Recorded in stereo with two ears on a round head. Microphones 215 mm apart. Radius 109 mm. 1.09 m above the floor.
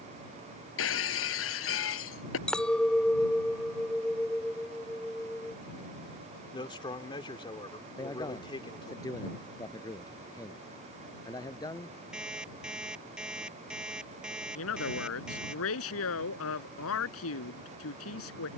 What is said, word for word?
No strong measures, however, they are really taken to do it. What agree. Hey. And I have done. In other words, ratio of r cubed to t squared.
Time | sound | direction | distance
0.8 | breaking glass | 65° left (ahead or behind) | ?
2.5 | a clink | 5° left (ahead or behind) | ?
6.5 | a man speaking | 20° left (ahead or behind) | ?
8.0 | a man speaking | 15° left (ahead or behind) | ?
12.1 | an alarm clock | 5° right (ahead or behind) | ?
14.6 | a man speaking | 65° left (ahead or behind) | ?